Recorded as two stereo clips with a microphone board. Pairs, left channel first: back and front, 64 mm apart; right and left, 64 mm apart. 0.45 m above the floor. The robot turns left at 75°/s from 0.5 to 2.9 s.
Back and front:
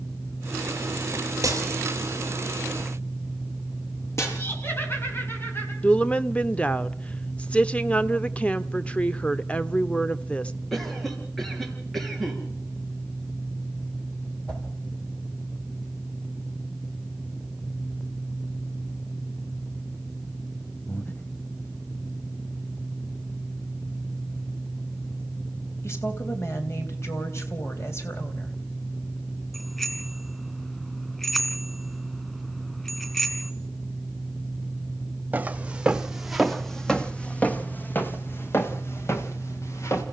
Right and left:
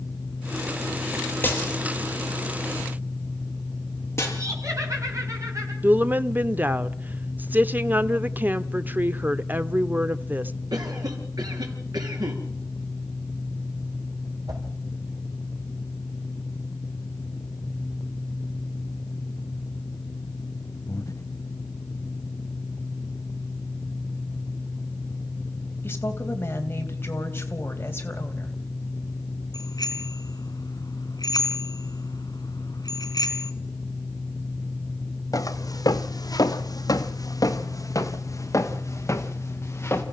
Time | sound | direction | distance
1.4 | breaking glass | 30° right | 5.5 m
4.4 | laughter | 125° left | 5.5 m
5.8 | a woman speaking | 125° left | 0.8 m
10.7 | a cough | 95° left | 6 m
14.5 | a whoosh | 105° left | 5 m
20.9 | breathing | 120° right | 0.8 m
25.8 | a woman speaking | 140° right | 3 m
29.5 | a bicycle bell | 95° right | 3 m
35.3 | footsteps | 65° right | 1.4 m